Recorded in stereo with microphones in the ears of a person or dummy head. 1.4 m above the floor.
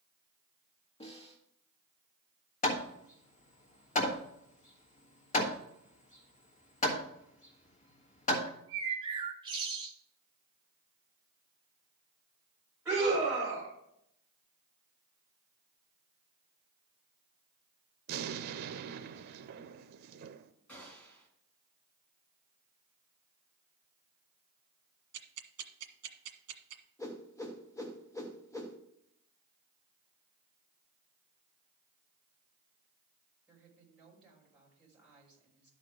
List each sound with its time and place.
1.0 s a snare drum: 30° left (ahead or behind), 1.9 m
2.6 s hammering: 45° left (ahead or behind), 1.6 m
8.5 s a bird: 25° right (ahead or behind), 1.3 m
12.8 s a scream: 10° right (ahead or behind), 3.5 m
18.1 s an explosion: 55° right (ahead or behind), 0.6 m
20.7 s a gunshot: 10° left (ahead or behind), 3.5 m
25.1 s ticking: 80° right, 1.5 m
27.0 s a whoosh: 15° left (ahead or behind), 1.0 m
33.5 s a woman speaking: 5° right (ahead or behind), 5 m